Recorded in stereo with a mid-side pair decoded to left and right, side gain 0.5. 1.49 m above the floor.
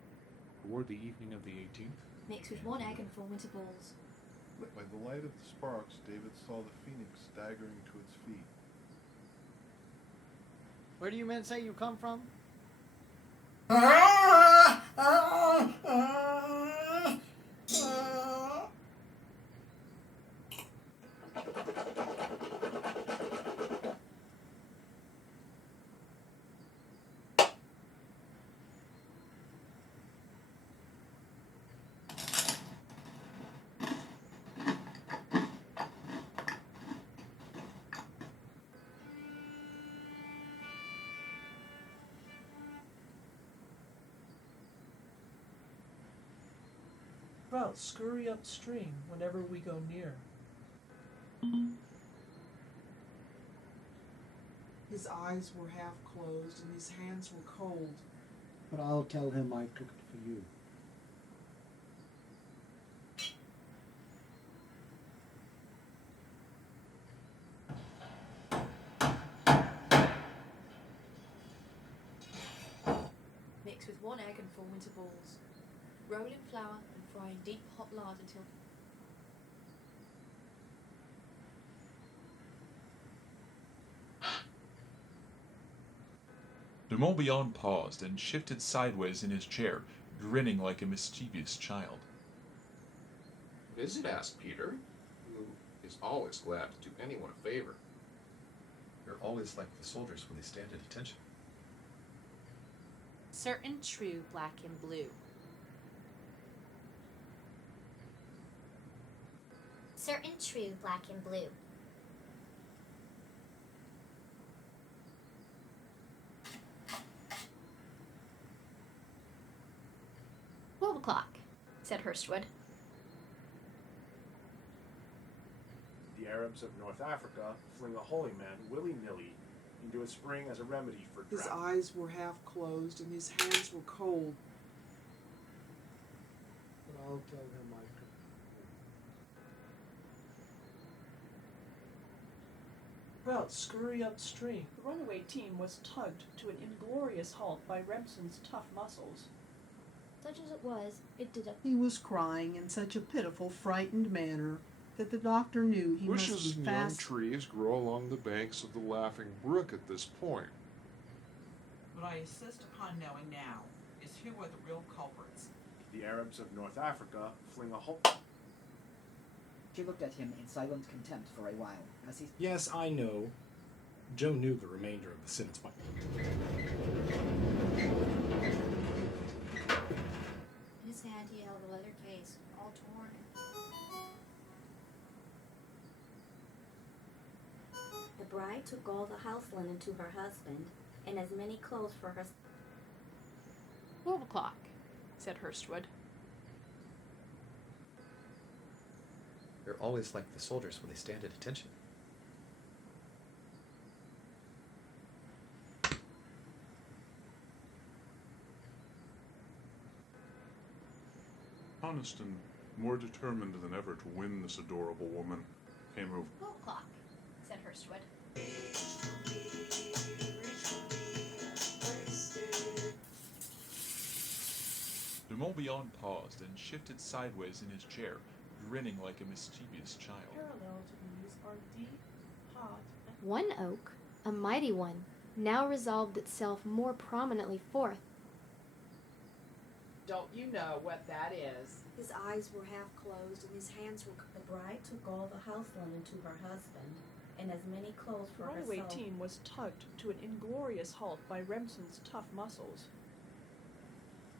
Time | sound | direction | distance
0.6 | a man speaking | 35° right | 0.6 m
2.3 | a woman speaking | 55° left | 1.6 m
4.8 | a man speaking | 10° left | 0.8 m
11.0 | a man speaking | 20° right | 0.5 m
13.7 | crying | 45° left | 1.1 m
17.7 | a clunk | 55° left | 1.8 m
20.5 | a whoosh | 55° left | 1.4 m
27.4 | a clap | 65° left | 1.3 m
32.1 | chewing | 35° left | 1.0 m
39.0 | a flute | 60° left | 1.8 m
47.5 | a woman speaking | 15° right | 0.7 m
51.4 | a ringtone | 35° left | 1.1 m
54.9 | a woman speaking | 55° left | 1.5 m
58.7 | a man speaking | 55° left | 1.4 m
63.2 | a clink | 60° left | 2 m
67.7 | hammering | 35° left | 1.0 m
73.6 | a woman speaking | 50° left | 1.0 m
84.2 | a gasp | 40° left | 0.6 m
86.9 | a man speaking | 10° left | 0.7 m
93.7 | a man speaking | 60° left | 1.1 m
99.1 | a man speaking | 55° left | 1.2 m
103.3 | a woman speaking | 35° right | 0.6 m
110.0 | a woman speaking | 50° left | 1.0 m
116.4 | chopping | 45° left | 1.3 m
120.8 | a woman speaking | 55° right | 0.6 m
126.2 | a man speaking | 60° left | 1.3 m
131.3 | a woman speaking | 40° right | 0.6 m
133.4 | a camera shutter | 10° right | 0.6 m
136.9 | a man speaking | 55° left | 1.8 m
143.2 | a woman speaking | 70° left | 1.5 m
144.8 | a woman speaking | 60° right | 0.7 m
150.2 | a woman speaking | 30° left | 0.8 m
151.6 | a woman speaking | 10° left | 0.9 m
156.1 | a man speaking | 45° right | 0.5 m
161.9 | a woman speaking | 60° left | 1.9 m
165.9 | a man speaking | 60° left | 0.8 m
168.0 | a clap | 50° left | 0.8 m
169.7 | a man speaking | 50° left | 0.6 m
172.4 | a man speaking | 45° left | 0.8 m
175.8 | a sliding door | 65° left | 1.1 m
180.8 | a woman speaking | 65° left | 1.2 m
183.3 | a ringtone | 60° left | 1.9 m
188.2 | a woman speaking | 55° left | 1.0 m
194.1 | a woman speaking | 5° left | 0.5 m
199.7 | a man speaking | 15° left | 0.7 m
205.8 | snoring | 55° right | 0.6 m
211.8 | a man speaking | 30° left | 0.7 m
216.4 | a woman speaking | 70° left | 1.8 m
218.3 | a guitar | 40° left | 0.8 m
223.0 | a running tap | 60° left | 1.9 m
225.3 | a man speaking | 5° right | 0.7 m
230.3 | a woman speaking | 50° left | 1.2 m
233.2 | a woman speaking | 20° left | 0.6 m
240.1 | a woman speaking | 50° left | 0.9 m
242.0 | a woman speaking | 55° left | 1.0 m
244.3 | a woman speaking | 55° left | 1.3 m
248.4 | a woman speaking | 10° left | 0.7 m